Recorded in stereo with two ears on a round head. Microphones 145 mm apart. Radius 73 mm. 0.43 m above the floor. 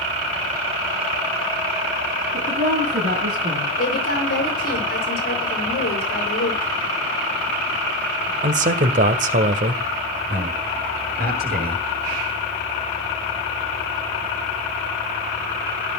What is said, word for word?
But the ground for that was full. They become very keen at interpreting moods by the look. On second thoughts, however, no, not today.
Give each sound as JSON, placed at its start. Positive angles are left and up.
{"t": 2.3, "sound": "a woman speaking", "side_deg": -55, "distance_m": 5.5}
{"t": 3.8, "sound": "a woman speaking", "side_deg": 60, "distance_m": 9.0}
{"t": 8.4, "sound": "a man speaking", "side_deg": -50, "distance_m": 1.7}
{"t": 10.3, "sound": "a man speaking", "side_deg": -60, "distance_m": 9.0}